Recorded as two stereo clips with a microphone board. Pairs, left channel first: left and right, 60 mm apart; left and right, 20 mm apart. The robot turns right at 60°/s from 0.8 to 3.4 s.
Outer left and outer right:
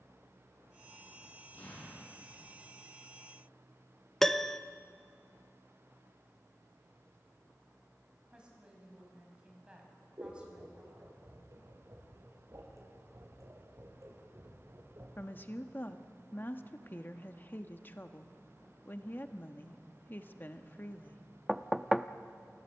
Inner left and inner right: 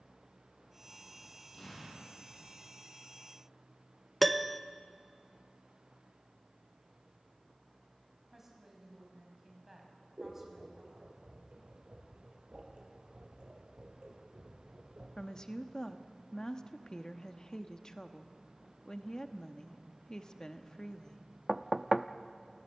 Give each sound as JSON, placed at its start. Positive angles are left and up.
{"t": 1.5, "sound": "an explosion", "azimuth_deg": 155, "distance_m": 6.5}
{"t": 4.2, "sound": "a piano", "side_deg": 5, "distance_m": 0.5}
{"t": 8.3, "sound": "a woman speaking", "side_deg": -15, "distance_m": 5.5}
{"t": 10.2, "sound": "scissors", "side_deg": -60, "distance_m": 5.0}
{"t": 15.2, "sound": "a woman speaking", "side_deg": 30, "distance_m": 1.1}
{"t": 21.5, "sound": "knocking", "side_deg": 0, "distance_m": 0.6}